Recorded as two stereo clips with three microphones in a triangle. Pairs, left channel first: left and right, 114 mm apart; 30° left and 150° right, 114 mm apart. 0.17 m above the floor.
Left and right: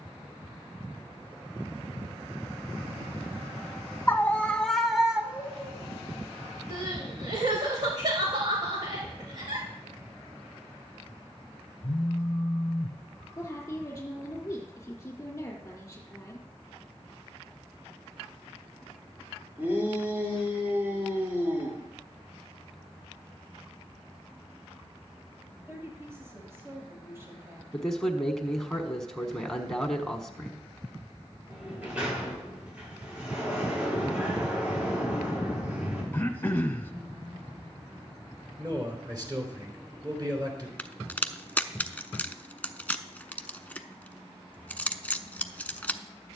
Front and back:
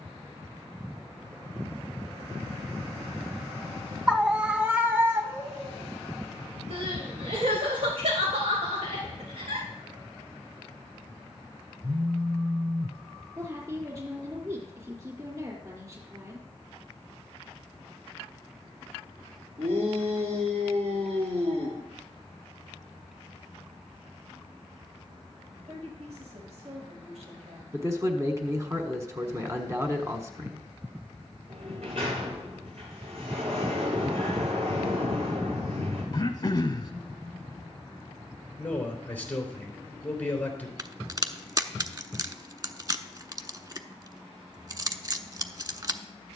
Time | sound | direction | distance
4.1 | a scream | 135° left | 1.2 m
6.7 | crying | 135° right | 6.5 m
11.8 | a phone buzzing | 145° left | 0.9 m
13.4 | a woman speaking | 155° left | 4.5 m
19.6 | a shout | 160° right | 5 m
25.7 | a woman speaking | 155° right | 5.5 m
27.7 | a man speaking | 170° left | 1.3 m
31.5 | a sliding door | 170° right | 7 m
36.1 | throat clearing | 30° left | 0.9 m
38.6 | a man speaking | 45° right | 3.5 m
40.8 | a crack | 165° left | 0.6 m